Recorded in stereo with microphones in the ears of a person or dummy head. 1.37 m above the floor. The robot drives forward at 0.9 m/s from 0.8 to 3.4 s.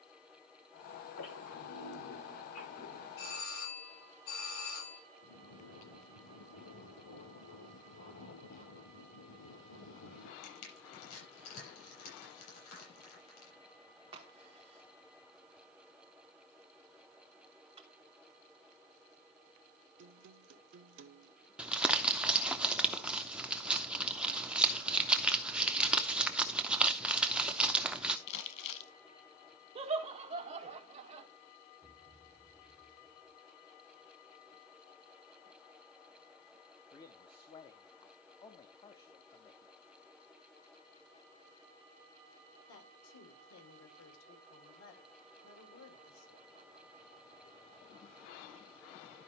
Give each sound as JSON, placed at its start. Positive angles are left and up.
{"t": 1.2, "sound": "a squeak", "side_deg": 80, "distance_m": 8.5}
{"t": 3.2, "sound": "a doorbell", "side_deg": 70, "distance_m": 6.0}
{"t": 5.2, "sound": "snoring", "side_deg": 70, "distance_m": 8.5}
{"t": 10.4, "sound": "crushing", "side_deg": 80, "distance_m": 6.5}
{"t": 14.1, "sound": "a crack", "side_deg": -25, "distance_m": 1.1}
{"t": 20.0, "sound": "a guitar", "side_deg": -55, "distance_m": 0.5}
{"t": 21.6, "sound": "crumpling", "side_deg": -5, "distance_m": 0.7}
{"t": 28.3, "sound": "crumpling", "side_deg": 55, "distance_m": 1.1}
{"t": 29.8, "sound": "laughter", "side_deg": -25, "distance_m": 0.9}
{"t": 31.8, "sound": "a thud", "side_deg": -10, "distance_m": 2.5}
{"t": 36.9, "sound": "a man speaking", "side_deg": 25, "distance_m": 0.7}
{"t": 42.7, "sound": "a woman speaking", "side_deg": 80, "distance_m": 2.0}